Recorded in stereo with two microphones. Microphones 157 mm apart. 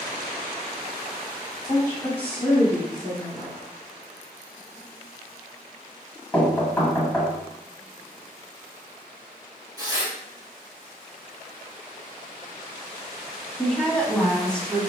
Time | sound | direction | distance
1.6 | a woman speaking | 25° left (ahead or behind) | 1.5 m
6.3 | knocking | 10° left (ahead or behind) | 1.3 m
9.8 | tearing paper | 25° right (ahead or behind) | 1.5 m
13.6 | a woman speaking | 10° left (ahead or behind) | 1.1 m